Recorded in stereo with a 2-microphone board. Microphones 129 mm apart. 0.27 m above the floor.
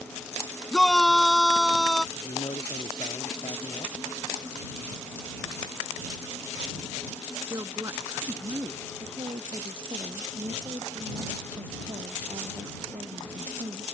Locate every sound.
0.7 s a shout: 5° left (ahead or behind)
2.1 s a man speaking: 40° left (ahead or behind)
7.5 s a woman speaking: 25° right (ahead or behind)
9.0 s a woman speaking: 40° right (ahead or behind)